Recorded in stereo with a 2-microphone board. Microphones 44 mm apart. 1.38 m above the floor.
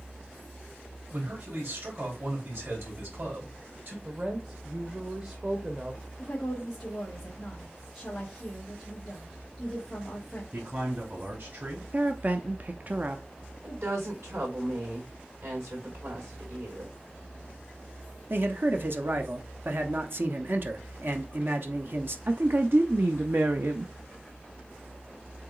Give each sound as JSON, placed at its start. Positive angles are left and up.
{"t": 1.1, "sound": "a man speaking", "side_deg": -60, "distance_m": 3.0}
{"t": 4.0, "sound": "a woman speaking", "side_deg": -25, "distance_m": 0.8}
{"t": 6.2, "sound": "a woman speaking", "side_deg": 15, "distance_m": 2.0}
{"t": 10.5, "sound": "a man speaking", "side_deg": -50, "distance_m": 3.0}
{"t": 11.9, "sound": "a woman speaking", "side_deg": -40, "distance_m": 0.5}
{"t": 13.6, "sound": "a woman speaking", "side_deg": -70, "distance_m": 4.0}
{"t": 18.3, "sound": "a man speaking", "side_deg": -55, "distance_m": 0.7}
{"t": 22.3, "sound": "a woman speaking", "side_deg": -60, "distance_m": 0.5}